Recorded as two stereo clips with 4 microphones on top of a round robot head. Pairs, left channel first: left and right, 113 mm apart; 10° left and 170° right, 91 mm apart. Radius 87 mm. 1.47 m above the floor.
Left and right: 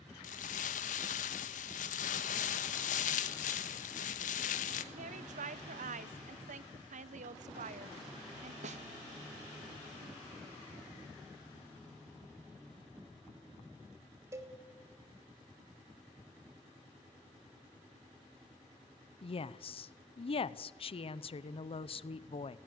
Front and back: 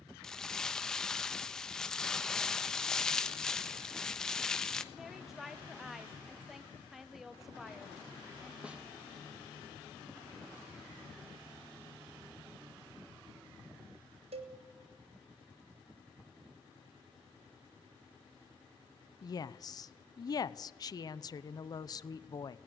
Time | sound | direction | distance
0.2 | crumpling | 95° left | 1.2 m
4.9 | a woman speaking | 80° right | 0.8 m
8.6 | a snare drum | 90° right | 0.7 m
14.3 | a cowbell | 160° right | 1.5 m
19.2 | a woman speaking | 55° left | 0.8 m